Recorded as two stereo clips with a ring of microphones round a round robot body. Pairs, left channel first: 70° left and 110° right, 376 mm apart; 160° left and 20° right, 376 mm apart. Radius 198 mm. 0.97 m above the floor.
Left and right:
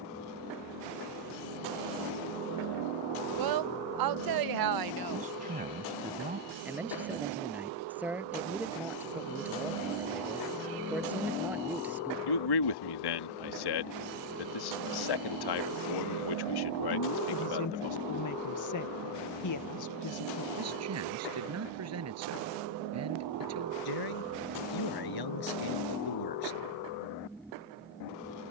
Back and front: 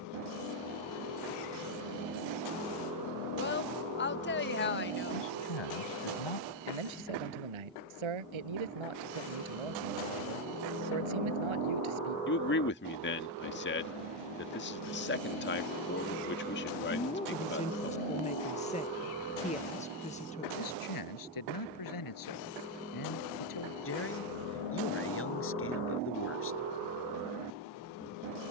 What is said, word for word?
Well, I'll tell you how I know. Okay. Well, and then she said unto the knight, Sir, it needeth not put me to all things by this time, for it seemeth not new to speak of You it. agree with me, then, I said, that this is the second type or form in which we should write and Well, speak it's about? impossible to make her say, he asked, you see. But this chance did not present itself, and the toad dared him. You are a young scamp of the worst.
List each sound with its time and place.
3.4 s a woman speaking: 140° right
5.1 s a man speaking: 175° left
6.7 s a man speaking: 25° right
12.3 s a man speaking: 95° left
16.9 s a woman speaking: 90° left
20.6 s a man speaking: 165° right
23.8 s a man speaking: 100° left